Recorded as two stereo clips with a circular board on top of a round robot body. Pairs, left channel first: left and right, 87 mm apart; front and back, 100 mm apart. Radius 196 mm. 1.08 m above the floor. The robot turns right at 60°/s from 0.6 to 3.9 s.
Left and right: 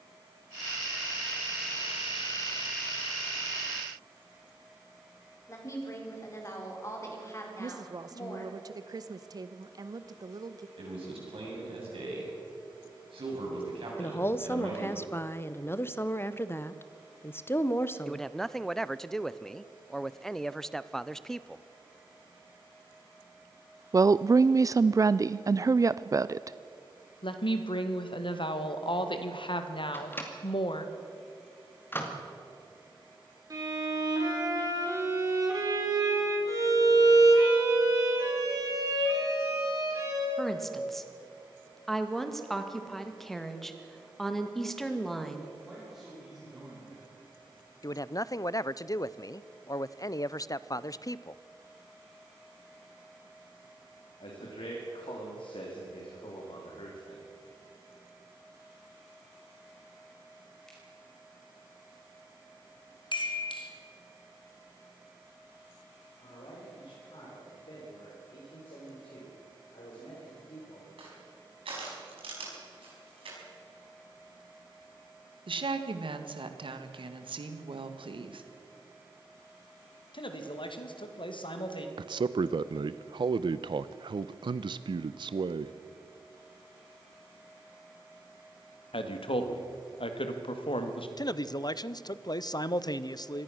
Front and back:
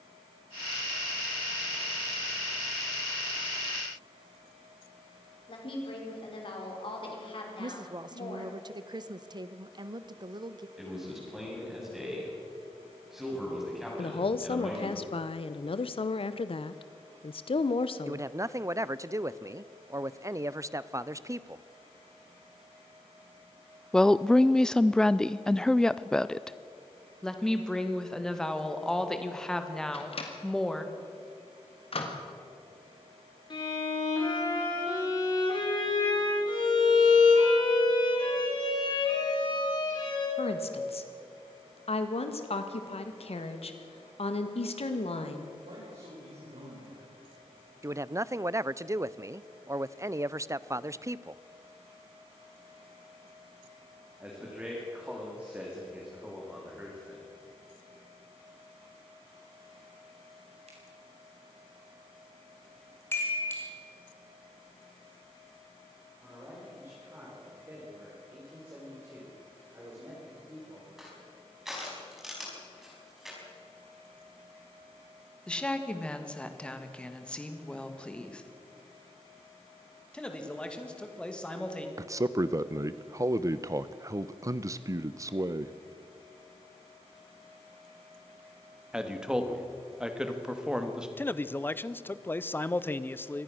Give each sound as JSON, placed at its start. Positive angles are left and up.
{"t": 5.5, "sound": "a woman speaking", "azimuth_deg": 35, "distance_m": 4.5}
{"t": 7.6, "sound": "a woman speaking", "azimuth_deg": -135, "distance_m": 0.9}
{"t": 10.8, "sound": "a man speaking", "azimuth_deg": -95, "distance_m": 7.5}
{"t": 14.0, "sound": "a woman speaking", "azimuth_deg": 25, "distance_m": 0.7}
{"t": 18.1, "sound": "a man speaking", "azimuth_deg": 170, "distance_m": 0.7}
{"t": 23.9, "sound": "a woman speaking", "azimuth_deg": -80, "distance_m": 0.6}
{"t": 27.2, "sound": "a woman speaking", "azimuth_deg": 85, "distance_m": 1.9}
{"t": 29.9, "sound": "a microwave", "azimuth_deg": 25, "distance_m": 2.0}
{"t": 33.5, "sound": "a violin", "azimuth_deg": -40, "distance_m": 4.5}
{"t": 40.4, "sound": "a woman speaking", "azimuth_deg": 5, "distance_m": 2.0}
{"t": 45.6, "sound": "a man speaking", "azimuth_deg": -170, "distance_m": 6.0}
{"t": 47.8, "sound": "a man speaking", "azimuth_deg": 125, "distance_m": 0.6}
{"t": 54.2, "sound": "a man speaking", "azimuth_deg": 100, "distance_m": 3.0}
{"t": 60.7, "sound": "a finger snap", "azimuth_deg": 175, "distance_m": 6.0}
{"t": 63.1, "sound": "a chime", "azimuth_deg": 65, "distance_m": 2.5}
{"t": 66.2, "sound": "a man speaking", "azimuth_deg": 115, "distance_m": 4.5}
{"t": 71.0, "sound": "crushing", "azimuth_deg": -95, "distance_m": 5.5}
{"t": 75.5, "sound": "a woman speaking", "azimuth_deg": -80, "distance_m": 1.8}
{"t": 80.1, "sound": "a man speaking", "azimuth_deg": 80, "distance_m": 2.0}
{"t": 82.0, "sound": "a man speaking", "azimuth_deg": -120, "distance_m": 0.5}
{"t": 88.9, "sound": "a man speaking", "azimuth_deg": 95, "distance_m": 1.8}
{"t": 91.2, "sound": "a man speaking", "azimuth_deg": 65, "distance_m": 0.8}